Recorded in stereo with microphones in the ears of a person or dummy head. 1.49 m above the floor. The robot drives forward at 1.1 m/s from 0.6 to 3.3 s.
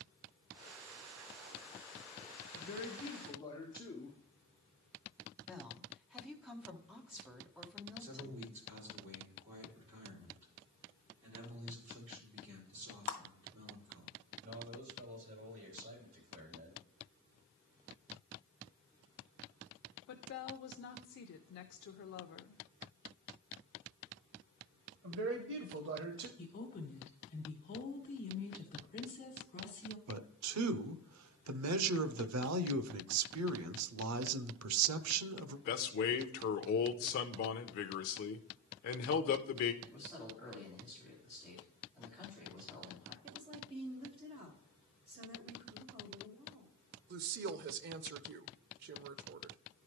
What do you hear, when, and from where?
2.5 s a man speaking: 55° left (ahead or behind), 0.6 m; by 4.2 s 25° left (ahead or behind), 1.3 m
5.5 s a woman speaking: 5° right (ahead or behind), 1.0 m
8.0 s a man speaking: 35° right (ahead or behind), 4 m
13.1 s a clap: 25° left (ahead or behind), 0.7 m
14.4 s a man speaking: 65° right (ahead or behind), 3.5 m
20.1 s a woman speaking: 60° left (ahead or behind), 0.5 m
25.0 s a man speaking: 70° right (ahead or behind), 0.8 m
26.4 s a woman speaking: 40° left (ahead or behind), 1.6 m
30.1 s a man speaking: 85° right, 0.6 m
35.7 s a man speaking: 45° left (ahead or behind), 0.6 m
39.8 s a man speaking: centre (ahead or behind), 2.5 m
43.2 s a woman speaking: 30° right (ahead or behind), 1.4 m
47.1 s a woman speaking: 50° right (ahead or behind), 0.5 m